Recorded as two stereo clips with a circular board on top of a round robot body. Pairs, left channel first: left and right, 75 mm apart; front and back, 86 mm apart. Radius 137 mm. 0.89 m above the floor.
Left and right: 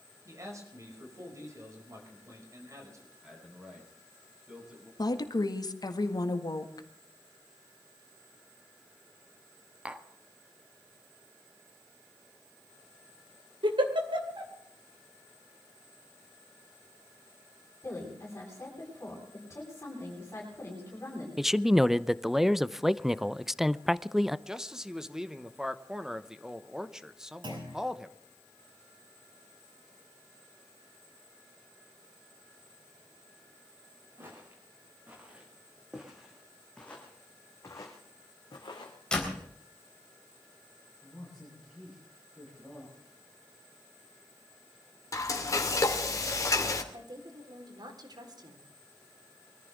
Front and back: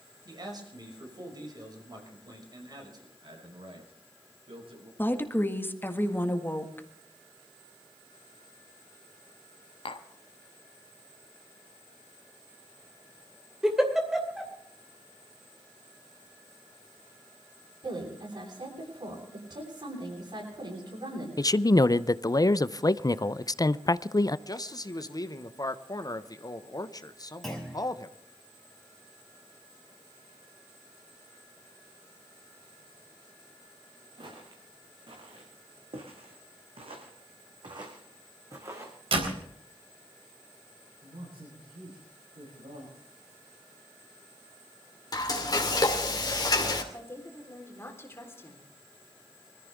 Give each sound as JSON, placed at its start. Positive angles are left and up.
{"t": 0.2, "sound": "a man speaking", "azimuth_deg": -140, "distance_m": 5.5}
{"t": 3.2, "sound": "a man speaking", "azimuth_deg": -170, "distance_m": 9.5}
{"t": 5.0, "sound": "a woman speaking", "azimuth_deg": 65, "distance_m": 1.8}
{"t": 9.8, "sound": "tapping", "azimuth_deg": -15, "distance_m": 1.2}
{"t": 13.6, "sound": "a giggle", "azimuth_deg": -95, "distance_m": 2.5}
{"t": 17.8, "sound": "a woman speaking", "azimuth_deg": 155, "distance_m": 8.5}
{"t": 21.4, "sound": "a man speaking", "azimuth_deg": -5, "distance_m": 0.7}
{"t": 24.5, "sound": "a man speaking", "azimuth_deg": -10, "distance_m": 1.3}
{"t": 27.4, "sound": "a clunk", "azimuth_deg": -85, "distance_m": 6.0}
{"t": 34.2, "sound": "footsteps", "azimuth_deg": -145, "distance_m": 5.0}
{"t": 39.1, "sound": "a door slam", "azimuth_deg": 170, "distance_m": 4.0}
{"t": 41.0, "sound": "a man speaking", "azimuth_deg": -175, "distance_m": 7.5}
{"t": 45.1, "sound": "frying", "azimuth_deg": 45, "distance_m": 2.5}
{"t": 46.9, "sound": "a woman speaking", "azimuth_deg": -60, "distance_m": 3.5}